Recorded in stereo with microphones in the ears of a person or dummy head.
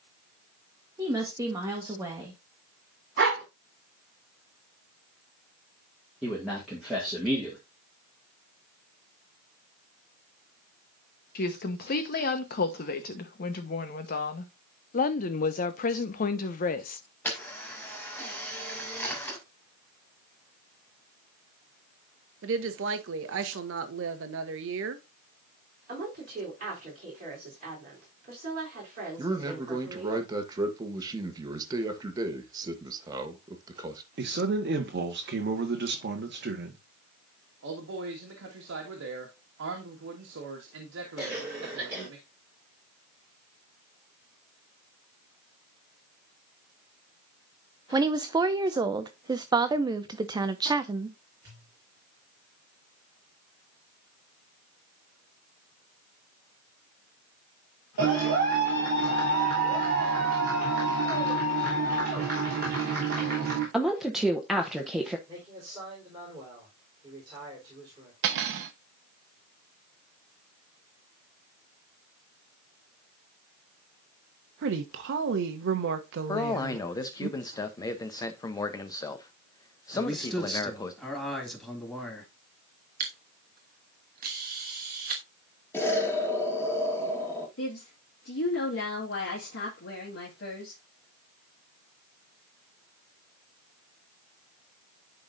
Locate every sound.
1.0 s a woman speaking: 10° right (ahead or behind), 1.3 m
3.2 s a dog barking: 50° right (ahead or behind), 4.5 m
6.2 s a man speaking: 5° left (ahead or behind), 2.0 m
11.3 s a woman speaking: 55° left (ahead or behind), 1.1 m
14.9 s a woman speaking: 50° left (ahead or behind), 0.6 m
17.2 s a camera shutter: 15° left (ahead or behind), 2.5 m
22.4 s a woman speaking: 80° right, 0.9 m
25.9 s a woman speaking: 40° right (ahead or behind), 3.5 m
29.2 s a man speaking: 25° right (ahead or behind), 1.3 m
34.2 s a man speaking: 50° right (ahead or behind), 1.3 m
37.6 s a man speaking: 75° right (ahead or behind), 1.6 m
41.2 s a cough: 10° right (ahead or behind), 3.5 m
47.9 s a woman speaking: 15° right (ahead or behind), 0.6 m
51.4 s a pop: 15° right (ahead or behind), 5 m
58.0 s a clap: 45° right (ahead or behind), 3.5 m
63.7 s a woman speaking: 5° right (ahead or behind), 0.7 m
65.3 s a man speaking: 20° right (ahead or behind), 4 m
68.2 s cutlery clinking: 65° right (ahead or behind), 0.8 m
74.6 s a woman speaking: 80° right, 0.9 m
76.3 s a man speaking: 30° left (ahead or behind), 0.9 m
79.9 s a man speaking: 5° left (ahead or behind), 2 m
83.0 s a camera shutter: 40° right (ahead or behind), 1.1 m
85.7 s an explosion: 10° left (ahead or behind), 1.7 m
87.6 s a woman speaking: 85° left, 2 m